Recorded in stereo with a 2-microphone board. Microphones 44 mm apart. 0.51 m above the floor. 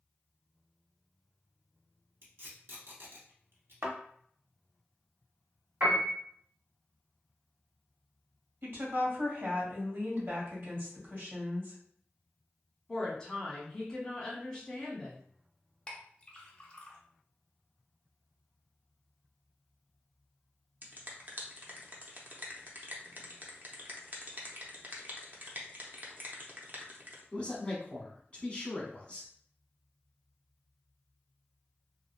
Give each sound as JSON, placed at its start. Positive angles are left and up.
{"t": 2.2, "sound": "tape being pulled", "side_deg": -75, "distance_m": 1.2}
{"t": 3.8, "sound": "a thud", "side_deg": -80, "distance_m": 0.7}
{"t": 5.8, "sound": "a piano", "side_deg": -35, "distance_m": 1.7}
{"t": 8.6, "sound": "a woman speaking", "side_deg": -60, "distance_m": 1.7}
{"t": 12.9, "sound": "a woman speaking", "side_deg": 15, "distance_m": 1.2}
{"t": 15.9, "sound": "a clink", "side_deg": 25, "distance_m": 0.6}
{"t": 20.8, "sound": "a finger snap", "side_deg": -40, "distance_m": 0.6}
{"t": 27.3, "sound": "a man speaking", "side_deg": 30, "distance_m": 0.8}